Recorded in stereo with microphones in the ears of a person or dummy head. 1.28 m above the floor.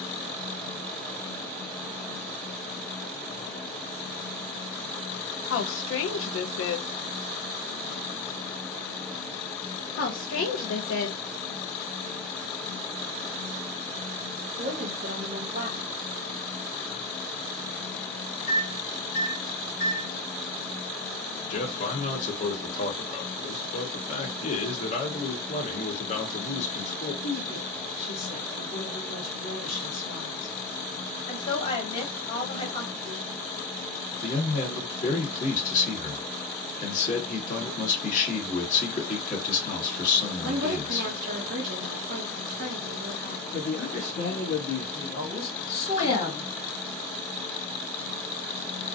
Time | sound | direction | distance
5.5 | a woman speaking | 75° left (ahead or behind) | 0.7 m
10.0 | a woman speaking | 70° left (ahead or behind) | 0.7 m
14.6 | a woman speaking | 35° right (ahead or behind) | 0.6 m
18.5 | a microwave | 75° left (ahead or behind) | 1.4 m
21.5 | a man speaking | 40° left (ahead or behind) | 0.9 m
27.2 | a woman speaking | 85° left | 0.8 m
31.3 | a woman speaking | 30° left (ahead or behind) | 1.2 m
34.2 | a man speaking | 40° left (ahead or behind) | 1.3 m
40.4 | a woman speaking | 50° right (ahead or behind) | 0.6 m
43.5 | a man speaking | 70° left (ahead or behind) | 1.3 m
44.9 | a woman speaking | 80° left | 1.6 m